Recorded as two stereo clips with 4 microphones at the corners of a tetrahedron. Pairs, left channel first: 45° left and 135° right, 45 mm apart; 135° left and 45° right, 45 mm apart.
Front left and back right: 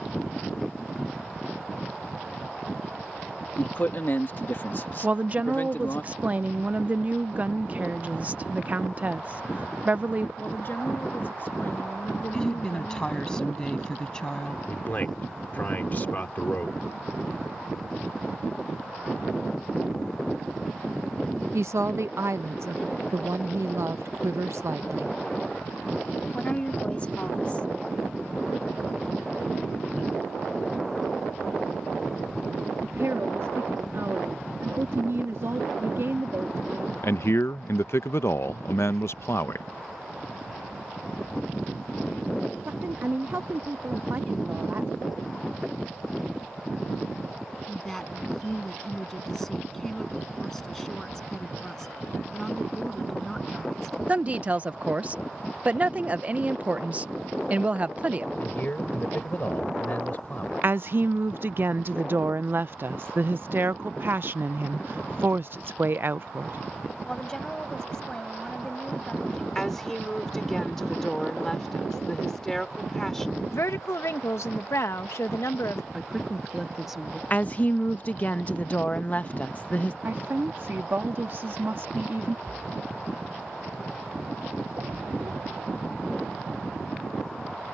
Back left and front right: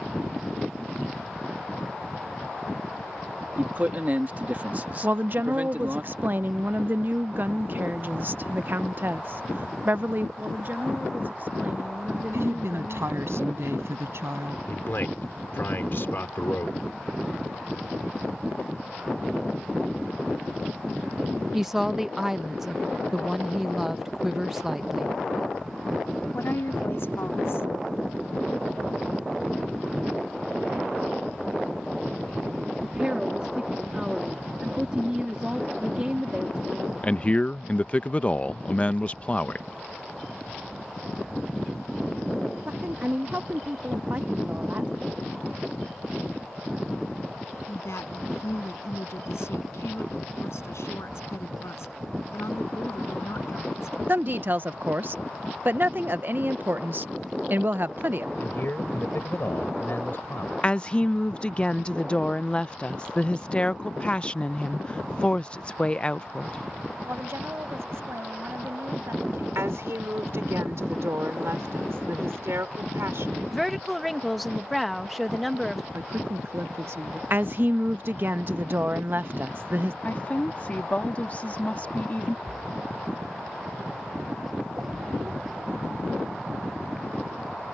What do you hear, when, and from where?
3.6 s a man speaking: straight ahead
5.0 s a woman speaking: 80° right
10.4 s a woman speaking: straight ahead
12.3 s a woman speaking: 30° right
14.7 s a man speaking: 95° left
21.5 s a woman speaking: 130° right
26.3 s a woman speaking: 110° left
32.8 s a woman speaking: 120° right
37.0 s a man speaking: 70° left
42.7 s a woman speaking: 95° right
47.7 s a woman speaking: 125° left
54.1 s a woman speaking: 80° right
58.4 s a man speaking: 95° left
60.6 s a woman speaking: 170° right
67.0 s a woman speaking: 30° right
69.5 s a woman speaking: 35° right
73.5 s a woman speaking: 40° left
75.9 s a woman speaking: 50° right
77.3 s a woman speaking: 10° right
80.0 s a woman speaking: 175° right
82.5 s a splash: 100° right